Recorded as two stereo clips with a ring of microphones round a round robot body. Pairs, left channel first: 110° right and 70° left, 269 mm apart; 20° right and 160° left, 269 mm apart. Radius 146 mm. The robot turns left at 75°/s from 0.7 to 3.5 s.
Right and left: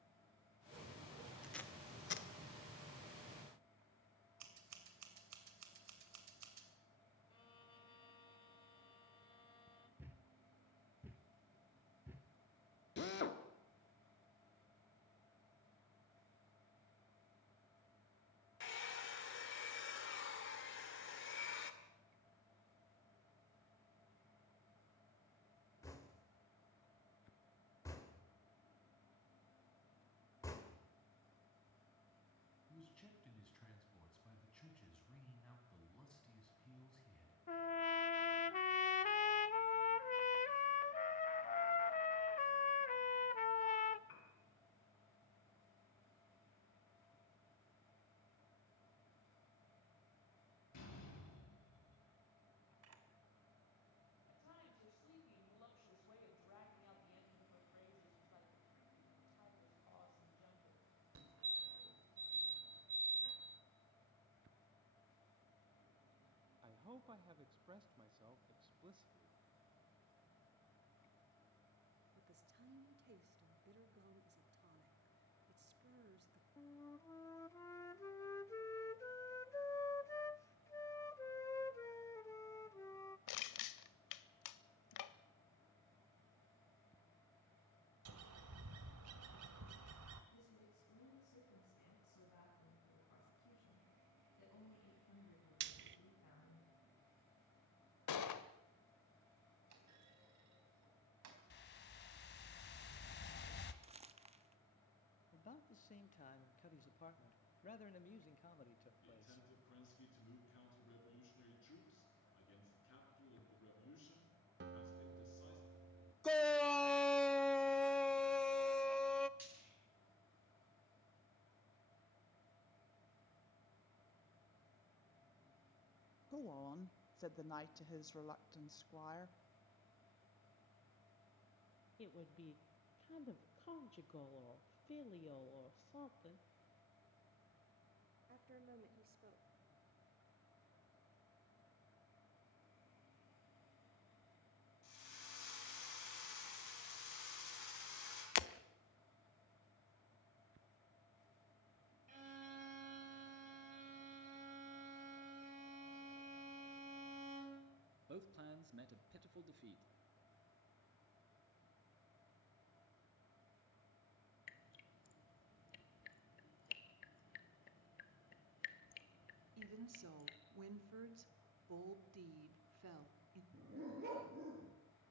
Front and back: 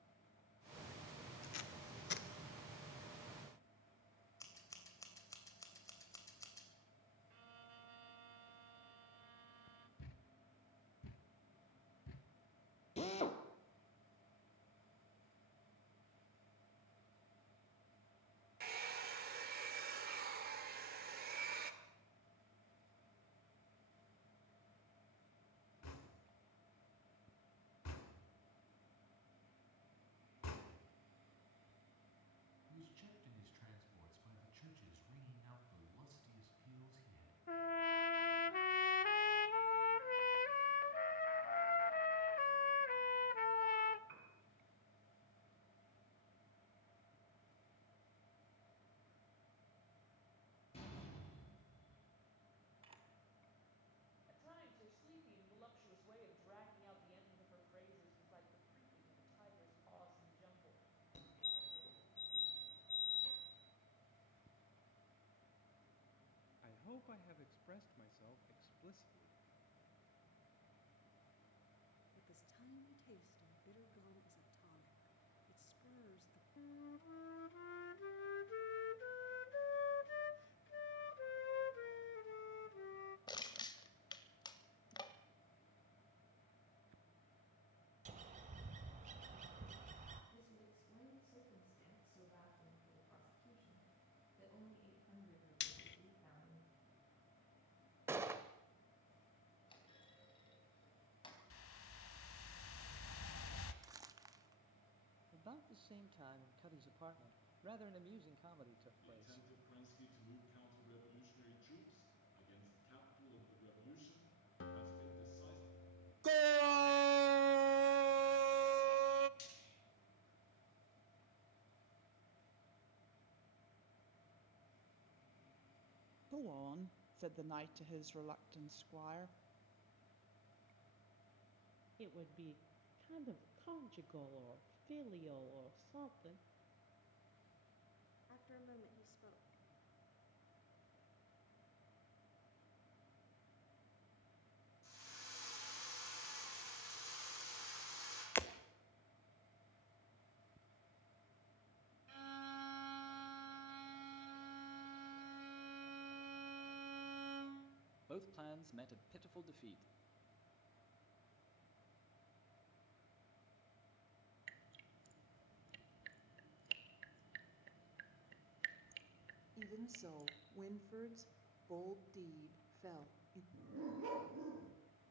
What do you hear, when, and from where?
1.4 s tape being pulled: 15° right, 1.3 m; by 2.3 s 80° right, 1.3 m
4.4 s scissors: 55° left, 3 m
7.3 s a violin: straight behind, 2 m
10.0 s a thud: 15° right, 1.1 m
13.0 s a drill: 80° right, 1.5 m
18.6 s a hair dryer: 150° right, 1.9 m
25.8 s knocking: 35° right, 2 m
32.7 s a man speaking: 160° left, 4 m
37.5 s a trumpet: 65° right, 0.7 m
44.1 s a piano: 155° right, 5 m
50.7 s a door slam: 90° right, 8.5 m
52.8 s a camera shutter: 90° left, 2.5 m
54.3 s a woman speaking: 110° right, 4 m
61.1 s a fire alarm: 40° left, 4.5 m
66.6 s a man speaking: 5° left, 0.9 m
72.2 s a woman speaking: 20° left, 1.4 m
76.6 s a flute: 35° right, 0.6 m
83.3 s crushing: 95° right, 1.0 m
88.0 s a bird: 95° left, 2.5 m
90.3 s a woman speaking: 105° right, 7 m
95.6 s frying: 25° left, 0.6 m
98.1 s a gunshot: 120° right, 1.5 m
99.7 s a clunk: 50° left, 4 m
101.5 s a whoosh: 60° right, 1.4 m
103.8 s crumpling: 100° left, 1.2 m
105.3 s a man speaking: 145° right, 1.1 m
109.0 s a man speaking: 70° right, 9 m
114.6 s a guitar: 20° left, 1.4 m
116.2 s a shout: 165° left, 0.8 m
119.4 s frying: 15° right, 7.5 m
126.3 s a woman speaking: 170° right, 0.7 m
132.0 s a woman speaking: 160° right, 1.0 m
138.3 s a woman speaking: 15° left, 1.6 m
144.8 s a drill: 100° right, 10 m
148.3 s breaking glass: 105° right, 0.8 m
152.1 s a violin: 130° left, 5 m
158.1 s a man speaking: 65° left, 1.5 m
164.5 s dripping: 165° right, 0.6 m
169.6 s a woman speaking: 80° left, 1.6 m
173.5 s a dog barking: 120° left, 6 m